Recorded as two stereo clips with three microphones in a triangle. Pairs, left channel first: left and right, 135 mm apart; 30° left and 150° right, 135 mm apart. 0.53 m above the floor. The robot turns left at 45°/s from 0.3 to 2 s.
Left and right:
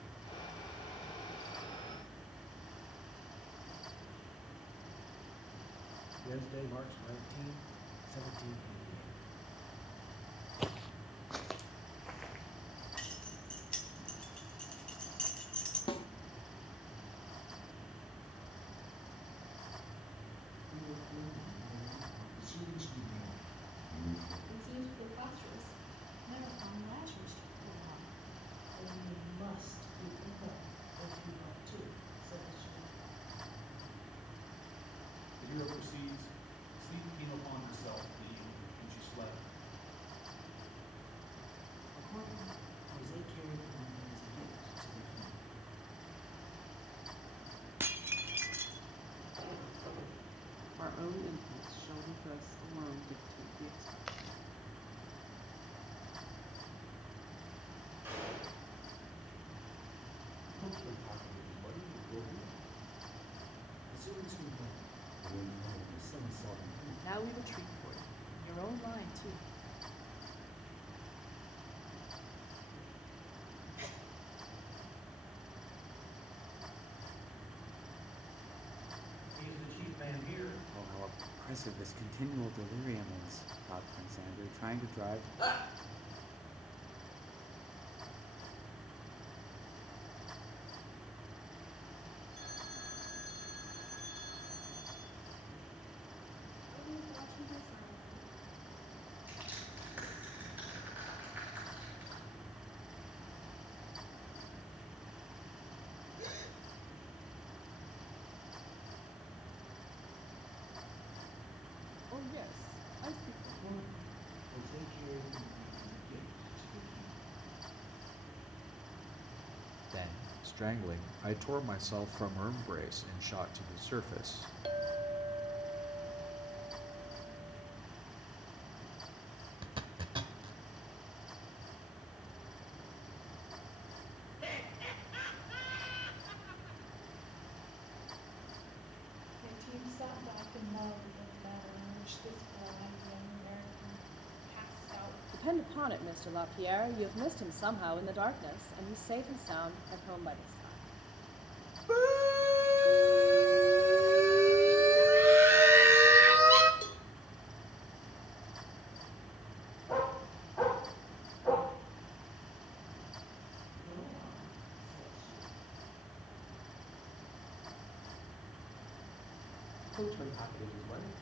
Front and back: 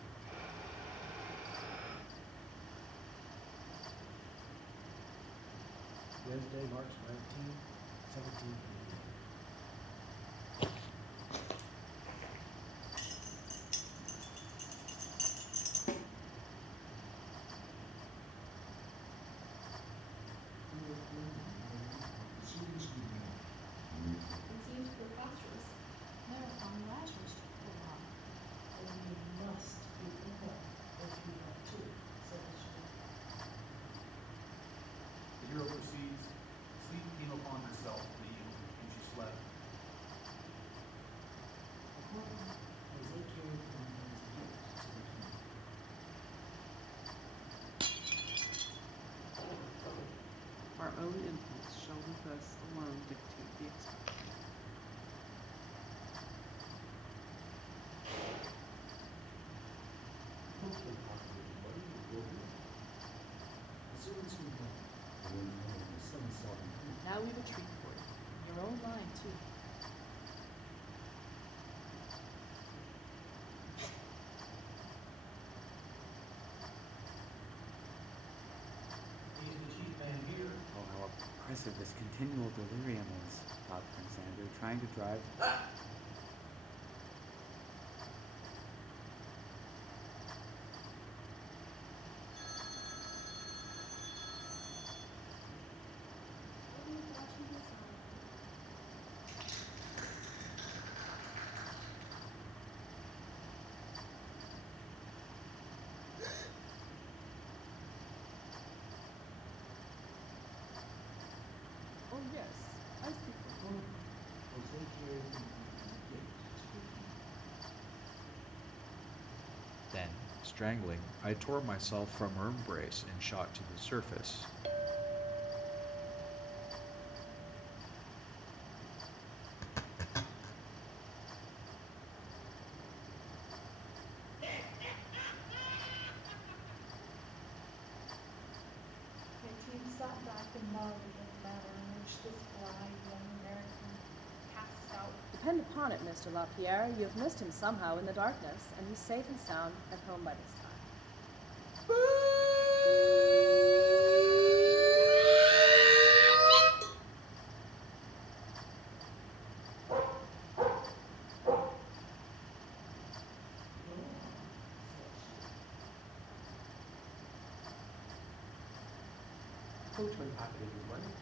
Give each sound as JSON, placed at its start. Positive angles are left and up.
{"t": 6.2, "sound": "a man speaking", "azimuth_deg": 155, "distance_m": 2.5}
{"t": 10.6, "sound": "footsteps", "azimuth_deg": 0, "distance_m": 0.7}
{"t": 13.0, "sound": "keys jangling", "azimuth_deg": 10, "distance_m": 2.0}
{"t": 15.9, "sound": "a snare drum", "azimuth_deg": 45, "distance_m": 0.5}
{"t": 20.7, "sound": "a man speaking", "azimuth_deg": -95, "distance_m": 3.5}
{"t": 22.4, "sound": "a man speaking", "azimuth_deg": -175, "distance_m": 5.5}
{"t": 24.5, "sound": "a woman speaking", "azimuth_deg": -125, "distance_m": 5.0}
{"t": 26.3, "sound": "a woman speaking", "azimuth_deg": -95, "distance_m": 3.0}
{"t": 28.8, "sound": "a woman speaking", "azimuth_deg": -140, "distance_m": 6.5}
{"t": 35.4, "sound": "a man speaking", "azimuth_deg": 100, "distance_m": 3.5}
{"t": 42.0, "sound": "a man speaking", "azimuth_deg": -175, "distance_m": 4.0}
{"t": 47.8, "sound": "dishes clattering", "azimuth_deg": -155, "distance_m": 0.5}
{"t": 49.4, "sound": "a sliding door", "azimuth_deg": -30, "distance_m": 7.5}
{"t": 50.8, "sound": "a woman speaking", "azimuth_deg": -65, "distance_m": 1.1}
{"t": 54.1, "sound": "chewing", "azimuth_deg": 0, "distance_m": 0.8}
{"t": 58.0, "sound": "a gunshot", "azimuth_deg": -160, "distance_m": 6.5}
{"t": 60.5, "sound": "a man speaking", "azimuth_deg": 180, "distance_m": 2.5}
{"t": 63.9, "sound": "a man speaking", "azimuth_deg": -35, "distance_m": 8.0}
{"t": 67.0, "sound": "a woman speaking", "azimuth_deg": 50, "distance_m": 1.1}
{"t": 73.8, "sound": "tearing paper", "azimuth_deg": -20, "distance_m": 8.5}
{"t": 79.4, "sound": "a man speaking", "azimuth_deg": 165, "distance_m": 9.5}
{"t": 80.7, "sound": "a man speaking", "azimuth_deg": -105, "distance_m": 0.8}
{"t": 85.4, "sound": "a shout", "azimuth_deg": 145, "distance_m": 5.5}
{"t": 92.3, "sound": "a phone ringing", "azimuth_deg": 65, "distance_m": 3.5}
{"t": 96.7, "sound": "a woman speaking", "azimuth_deg": -20, "distance_m": 8.0}
{"t": 99.3, "sound": "crushing", "azimuth_deg": -165, "distance_m": 9.0}
{"t": 106.2, "sound": "a gasp", "azimuth_deg": -85, "distance_m": 1.3}
{"t": 112.1, "sound": "a woman speaking", "azimuth_deg": -115, "distance_m": 0.9}
{"t": 113.4, "sound": "a man speaking", "azimuth_deg": -95, "distance_m": 5.5}
{"t": 119.9, "sound": "a man speaking", "azimuth_deg": -55, "distance_m": 0.7}
{"t": 124.7, "sound": "a clink", "azimuth_deg": -130, "distance_m": 0.5}
{"t": 129.6, "sound": "a zipper", "azimuth_deg": -40, "distance_m": 0.7}
{"t": 134.4, "sound": "laughter", "azimuth_deg": 10, "distance_m": 7.5}
{"t": 139.4, "sound": "a woman speaking", "azimuth_deg": -80, "distance_m": 3.5}
{"t": 145.3, "sound": "a woman speaking", "azimuth_deg": -105, "distance_m": 0.8}
{"t": 151.9, "sound": "a scream", "azimuth_deg": -150, "distance_m": 1.3}
{"t": 156.8, "sound": "a cowbell", "azimuth_deg": 95, "distance_m": 0.9}
{"t": 159.9, "sound": "a dog barking", "azimuth_deg": 170, "distance_m": 6.0}
{"t": 163.8, "sound": "a woman speaking", "azimuth_deg": -160, "distance_m": 8.5}
{"t": 169.9, "sound": "a man speaking", "azimuth_deg": 145, "distance_m": 3.5}